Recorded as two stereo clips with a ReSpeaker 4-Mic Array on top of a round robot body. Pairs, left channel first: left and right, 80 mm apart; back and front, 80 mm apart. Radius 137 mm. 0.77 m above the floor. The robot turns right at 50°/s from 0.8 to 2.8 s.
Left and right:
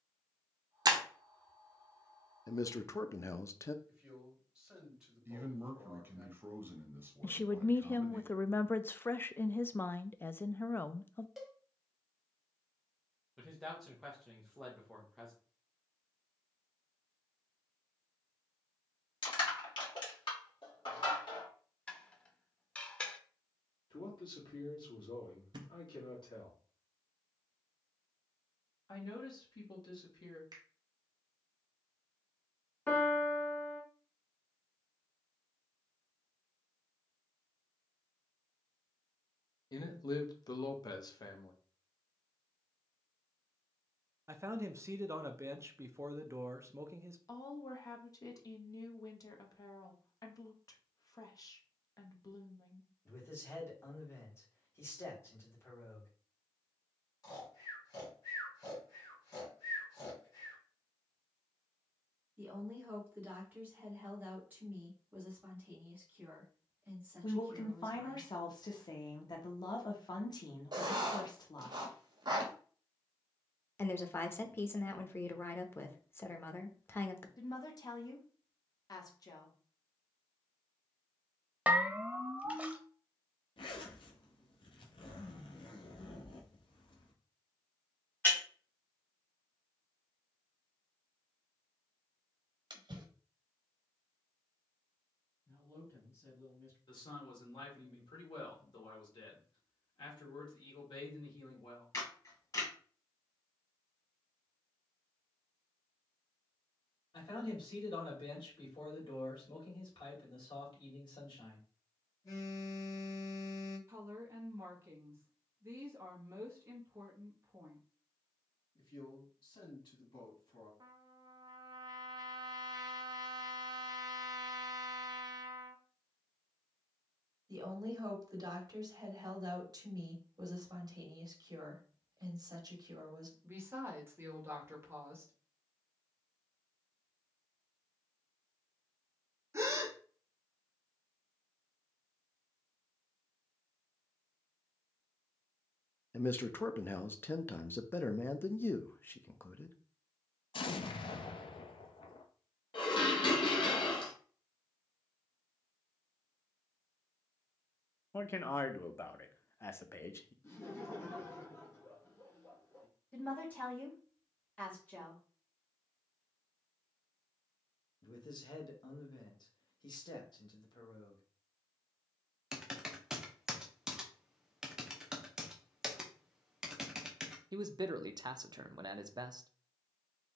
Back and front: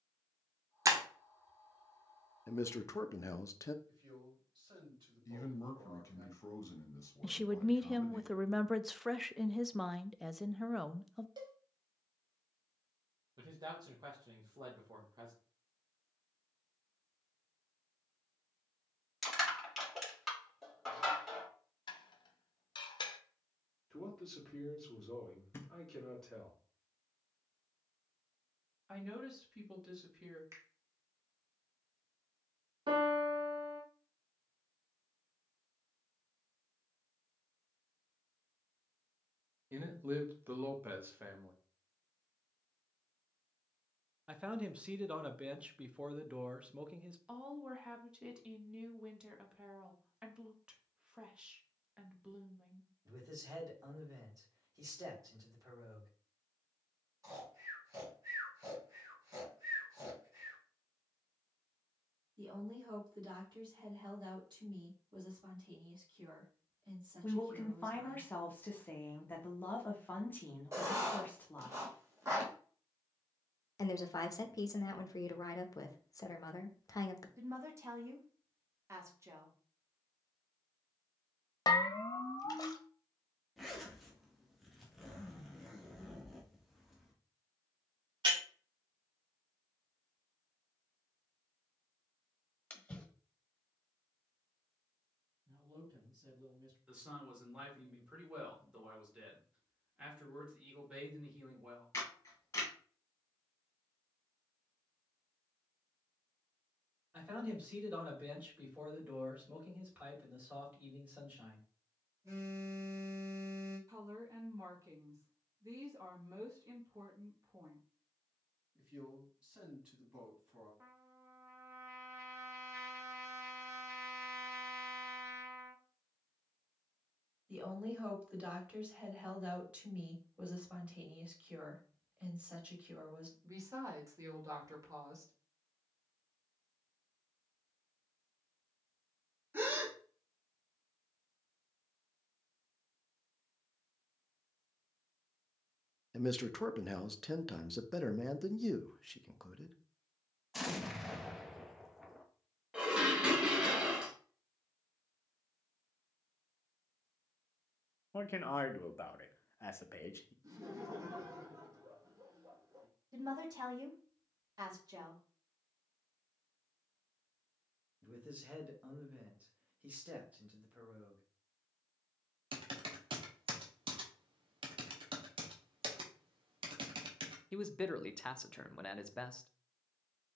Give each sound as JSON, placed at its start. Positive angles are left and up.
{"t": 0.8, "sound": "breaking glass", "azimuth_deg": -50, "distance_m": 0.7}
{"t": 2.5, "sound": "a man speaking", "azimuth_deg": 120, "distance_m": 0.6}
{"t": 3.9, "sound": "a man speaking", "azimuth_deg": -10, "distance_m": 2.5}
{"t": 5.2, "sound": "a man speaking", "azimuth_deg": -140, "distance_m": 0.9}
{"t": 7.2, "sound": "a woman speaking", "azimuth_deg": 85, "distance_m": 0.5}
{"t": 11.4, "sound": "a cowbell", "azimuth_deg": -5, "distance_m": 1.1}
{"t": 13.4, "sound": "a man speaking", "azimuth_deg": 0, "distance_m": 1.2}
{"t": 19.2, "sound": "crushing", "azimuth_deg": 90, "distance_m": 2.5}
{"t": 21.9, "sound": "dishes clattering", "azimuth_deg": 165, "distance_m": 0.6}
{"t": 23.9, "sound": "a man speaking", "azimuth_deg": 95, "distance_m": 1.9}
{"t": 25.5, "sound": "a thud", "azimuth_deg": -120, "distance_m": 0.5}
{"t": 28.9, "sound": "a woman speaking", "azimuth_deg": 80, "distance_m": 2.0}
{"t": 30.5, "sound": "a finger snap", "azimuth_deg": -55, "distance_m": 1.1}
{"t": 32.9, "sound": "a piano", "azimuth_deg": 20, "distance_m": 1.0}
{"t": 39.7, "sound": "a man speaking", "azimuth_deg": 60, "distance_m": 1.0}
{"t": 44.3, "sound": "a man speaking", "azimuth_deg": -65, "distance_m": 0.7}
{"t": 47.3, "sound": "a woman speaking", "azimuth_deg": 75, "distance_m": 1.2}
{"t": 53.0, "sound": "a man speaking", "azimuth_deg": 35, "distance_m": 2.5}
{"t": 57.2, "sound": "snoring", "azimuth_deg": 50, "distance_m": 2.5}
{"t": 62.4, "sound": "a woman speaking", "azimuth_deg": -20, "distance_m": 2.0}
{"t": 67.2, "sound": "a woman speaking", "azimuth_deg": 115, "distance_m": 1.0}
{"t": 70.7, "sound": "writing", "azimuth_deg": -55, "distance_m": 1.3}
{"t": 73.8, "sound": "a woman speaking", "azimuth_deg": 145, "distance_m": 0.9}
{"t": 77.4, "sound": "a woman speaking", "azimuth_deg": 50, "distance_m": 1.2}
{"t": 81.7, "sound": "a bell", "azimuth_deg": -160, "distance_m": 0.8}
{"t": 83.6, "sound": "a zipper", "azimuth_deg": 90, "distance_m": 1.1}
{"t": 88.2, "sound": "breaking glass", "azimuth_deg": 20, "distance_m": 2.0}
{"t": 92.7, "sound": "a splash", "azimuth_deg": -105, "distance_m": 1.1}
{"t": 95.5, "sound": "a man speaking", "azimuth_deg": 35, "distance_m": 2.5}
{"t": 96.9, "sound": "a man speaking", "azimuth_deg": 75, "distance_m": 2.5}
{"t": 101.9, "sound": "a camera shutter", "azimuth_deg": 130, "distance_m": 1.8}
{"t": 107.1, "sound": "a man speaking", "azimuth_deg": 70, "distance_m": 3.0}
{"t": 112.2, "sound": "a phone buzzing", "azimuth_deg": 50, "distance_m": 2.5}
{"t": 113.9, "sound": "a woman speaking", "azimuth_deg": -35, "distance_m": 1.2}
{"t": 118.8, "sound": "a man speaking", "azimuth_deg": 80, "distance_m": 3.0}
{"t": 120.8, "sound": "a trumpet", "azimuth_deg": -55, "distance_m": 0.8}
{"t": 127.5, "sound": "a woman speaking", "azimuth_deg": -70, "distance_m": 1.6}
{"t": 133.4, "sound": "a woman speaking", "azimuth_deg": -35, "distance_m": 1.7}
{"t": 139.5, "sound": "a gasp", "azimuth_deg": -55, "distance_m": 1.2}
{"t": 146.1, "sound": "a man speaking", "azimuth_deg": 95, "distance_m": 0.7}
{"t": 150.5, "sound": "an explosion", "azimuth_deg": 90, "distance_m": 0.5}
{"t": 152.7, "sound": "dishes clattering", "azimuth_deg": 80, "distance_m": 1.1}
{"t": 158.1, "sound": "a man speaking", "azimuth_deg": 135, "distance_m": 0.7}
{"t": 160.4, "sound": "laughter", "azimuth_deg": 40, "distance_m": 1.4}
{"t": 163.1, "sound": "a woman speaking", "azimuth_deg": 20, "distance_m": 2.5}
{"t": 168.0, "sound": "a man speaking", "azimuth_deg": 70, "distance_m": 1.0}
{"t": 172.5, "sound": "typing on a keyboard", "azimuth_deg": -5, "distance_m": 0.6}
{"t": 177.5, "sound": "a man speaking", "azimuth_deg": -105, "distance_m": 0.6}